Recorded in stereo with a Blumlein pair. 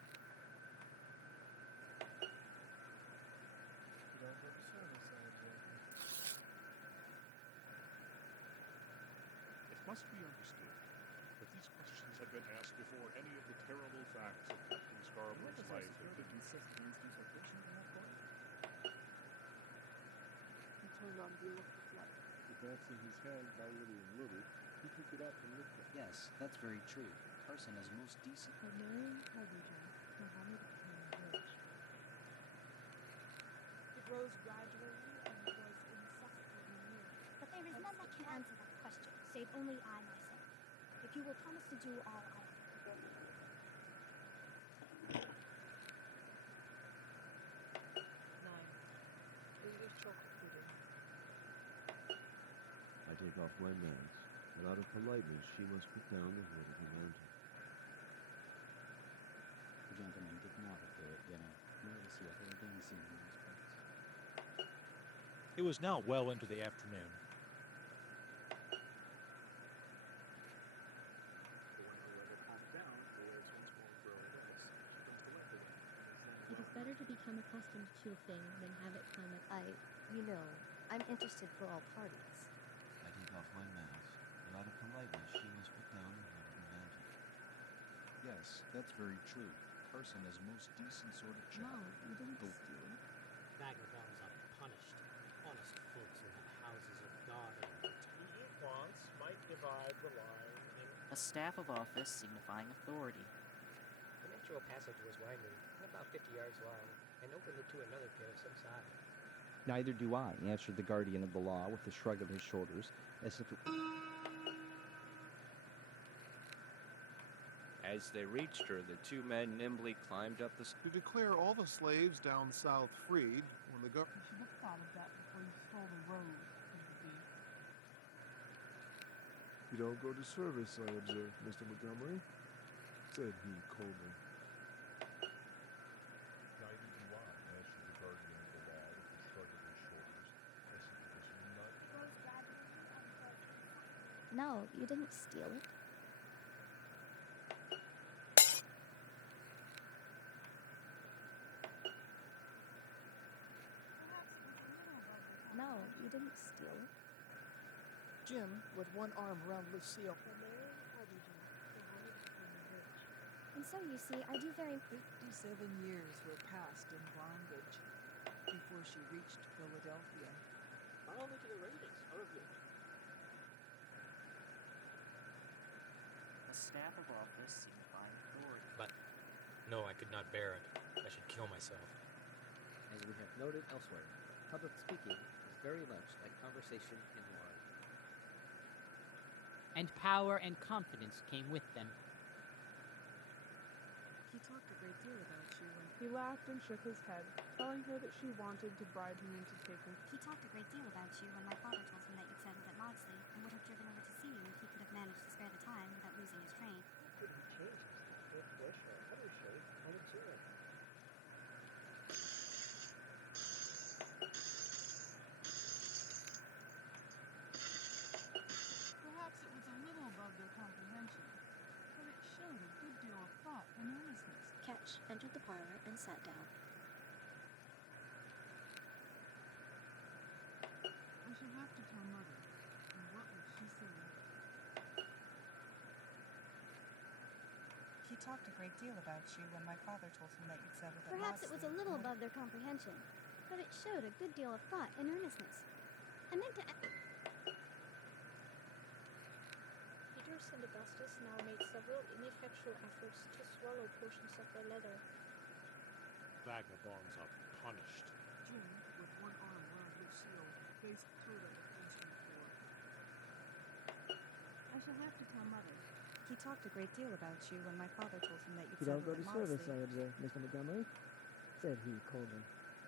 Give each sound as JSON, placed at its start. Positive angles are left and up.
{"t": 4.1, "sound": "a man speaking", "azimuth_deg": -50}
{"t": 5.9, "sound": "tearing paper", "azimuth_deg": -70}
{"t": 9.7, "sound": "a man speaking", "azimuth_deg": -30}
{"t": 15.3, "sound": "a man speaking", "azimuth_deg": -55}
{"t": 20.8, "sound": "a woman speaking", "azimuth_deg": -30}
{"t": 22.5, "sound": "a man speaking", "azimuth_deg": -20}
{"t": 25.9, "sound": "a man speaking", "azimuth_deg": 20}
{"t": 28.6, "sound": "a woman speaking", "azimuth_deg": 50}
{"t": 34.0, "sound": "a woman speaking", "azimuth_deg": -40}
{"t": 37.4, "sound": "a woman speaking", "azimuth_deg": 15}
{"t": 42.9, "sound": "a drawer", "azimuth_deg": 60}
{"t": 48.4, "sound": "a woman speaking", "azimuth_deg": -60}
{"t": 53.1, "sound": "a man speaking", "azimuth_deg": -60}
{"t": 59.9, "sound": "a man speaking", "azimuth_deg": 25}
{"t": 65.6, "sound": "a man speaking", "azimuth_deg": 10}
{"t": 71.8, "sound": "a man speaking", "azimuth_deg": -70}
{"t": 76.5, "sound": "a woman speaking", "azimuth_deg": -20}
{"t": 79.5, "sound": "a woman speaking", "azimuth_deg": 40}
{"t": 83.0, "sound": "a man speaking", "azimuth_deg": -30}
{"t": 88.2, "sound": "a man speaking", "azimuth_deg": 35}
{"t": 91.5, "sound": "a woman speaking", "azimuth_deg": 15}
{"t": 93.6, "sound": "a man speaking", "azimuth_deg": -25}
{"t": 98.2, "sound": "a man speaking", "azimuth_deg": 50}
{"t": 101.1, "sound": "a man speaking", "azimuth_deg": 25}
{"t": 104.2, "sound": "a man speaking", "azimuth_deg": -15}
{"t": 109.7, "sound": "a man speaking", "azimuth_deg": -20}
{"t": 113.7, "sound": "a piano", "azimuth_deg": -20}
{"t": 117.8, "sound": "a man speaking", "azimuth_deg": -25}
{"t": 120.8, "sound": "a man speaking", "azimuth_deg": -65}
{"t": 124.2, "sound": "a woman speaking", "azimuth_deg": 50}
{"t": 129.7, "sound": "a man speaking", "azimuth_deg": 20}
{"t": 136.6, "sound": "a man speaking", "azimuth_deg": 50}
{"t": 141.8, "sound": "a woman speaking", "azimuth_deg": 60}
{"t": 144.3, "sound": "a woman speaking", "azimuth_deg": 35}
{"t": 148.4, "sound": "breaking glass", "azimuth_deg": 65}
{"t": 154.0, "sound": "a woman speaking", "azimuth_deg": 70}
{"t": 155.5, "sound": "a woman speaking", "azimuth_deg": 55}
{"t": 158.3, "sound": "a woman speaking", "azimuth_deg": 40}
{"t": 160.2, "sound": "a woman speaking", "azimuth_deg": 55}
{"t": 163.6, "sound": "a woman speaking", "azimuth_deg": -20}
{"t": 164.9, "sound": "a woman speaking", "azimuth_deg": -40}
{"t": 171.1, "sound": "a man speaking", "azimuth_deg": 10}
{"t": 176.5, "sound": "a man speaking", "azimuth_deg": -65}
{"t": 178.8, "sound": "a man speaking", "azimuth_deg": -30}
{"t": 182.9, "sound": "a man speaking", "azimuth_deg": 40}
{"t": 189.8, "sound": "a man speaking", "azimuth_deg": 40}
{"t": 194.3, "sound": "a woman speaking", "azimuth_deg": -40}
{"t": 196.0, "sound": "a woman speaking", "azimuth_deg": -10}
{"t": 200.1, "sound": "a woman speaking", "azimuth_deg": 35}
{"t": 206.9, "sound": "a man speaking", "azimuth_deg": -60}
{"t": 212.1, "sound": "breaking glass", "azimuth_deg": -55}
{"t": 219.0, "sound": "a woman speaking", "azimuth_deg": 15}
{"t": 224.6, "sound": "a woman speaking", "azimuth_deg": -15}
{"t": 231.2, "sound": "a woman speaking", "azimuth_deg": -25}
{"t": 238.0, "sound": "a woman speaking", "azimuth_deg": -15}
{"t": 241.1, "sound": "a woman speaking", "azimuth_deg": 35}
{"t": 246.8, "sound": "a piano", "azimuth_deg": -45}
{"t": 250.2, "sound": "a woman speaking", "azimuth_deg": -40}
{"t": 256.4, "sound": "a man speaking", "azimuth_deg": 0}
{"t": 258.4, "sound": "a woman speaking", "azimuth_deg": -55}
{"t": 264.7, "sound": "a woman speaking", "azimuth_deg": -65}
{"t": 266.3, "sound": "a woman speaking", "azimuth_deg": -35}
{"t": 268.8, "sound": "a man speaking", "azimuth_deg": 30}